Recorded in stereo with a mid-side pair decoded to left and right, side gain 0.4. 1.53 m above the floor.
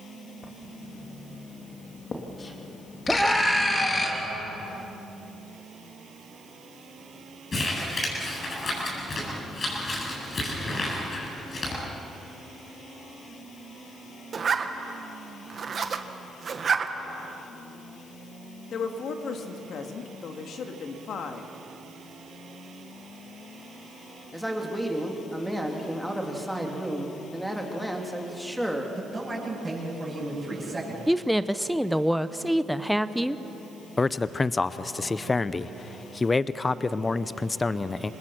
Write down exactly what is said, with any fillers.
There were four persons present, though there should have been five. As I was waiting, a man came out of a side room, and at a glance I was sure. Though I can paint it for you in three seconds. You've never seen the works either, have you? Over to the print's office to see Ferrenby. He waved a copy of the morning's Princetonian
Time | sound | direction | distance
0.4 | writing | 45° left | 3 m
3.1 | a scream | straight ahead | 1.9 m
7.5 | crumpling | 40° left | 9 m
14.3 | a zipper | 45° right | 1.5 m
18.7 | a woman speaking | 65° left | 2 m
24.3 | a man speaking | straight ahead | 3.5 m
28.9 | a man speaking | 20° right | 8.5 m
31.1 | a woman speaking | straight ahead | 0.7 m
34.0 | a man speaking | 30° left | 0.6 m